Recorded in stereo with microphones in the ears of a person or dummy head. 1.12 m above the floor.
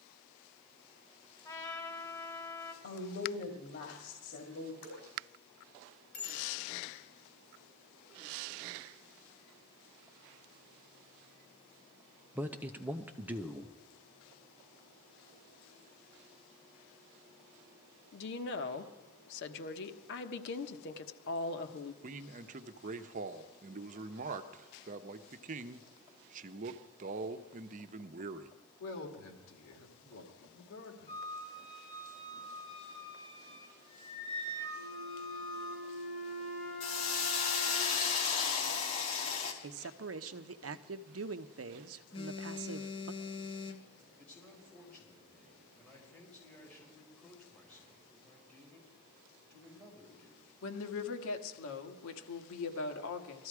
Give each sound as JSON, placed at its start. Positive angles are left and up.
{"t": 1.4, "sound": "a trumpet", "side_deg": 20, "distance_m": 1.5}
{"t": 2.8, "sound": "a woman speaking", "side_deg": 70, "distance_m": 2.0}
{"t": 4.8, "sound": "dripping", "side_deg": 85, "distance_m": 5.5}
{"t": 6.1, "sound": "a bicycle bell", "side_deg": 5, "distance_m": 5.0}
{"t": 12.3, "sound": "a man speaking", "side_deg": -15, "distance_m": 0.8}
{"t": 18.1, "sound": "a woman speaking", "side_deg": 55, "distance_m": 1.3}
{"t": 22.0, "sound": "a man speaking", "side_deg": -50, "distance_m": 0.9}
{"t": 28.8, "sound": "a man speaking", "side_deg": 85, "distance_m": 3.0}
{"t": 31.1, "sound": "a flute", "side_deg": 30, "distance_m": 3.0}
{"t": 34.8, "sound": "a flute", "side_deg": 55, "distance_m": 10.0}
{"t": 36.8, "sound": "a hiss", "side_deg": 40, "distance_m": 2.0}
{"t": 39.6, "sound": "a man speaking", "side_deg": -75, "distance_m": 0.7}
{"t": 42.1, "sound": "a phone buzzing", "side_deg": 20, "distance_m": 0.8}
{"t": 44.2, "sound": "a man speaking", "side_deg": 10, "distance_m": 4.5}
{"t": 50.6, "sound": "a woman speaking", "side_deg": 80, "distance_m": 1.8}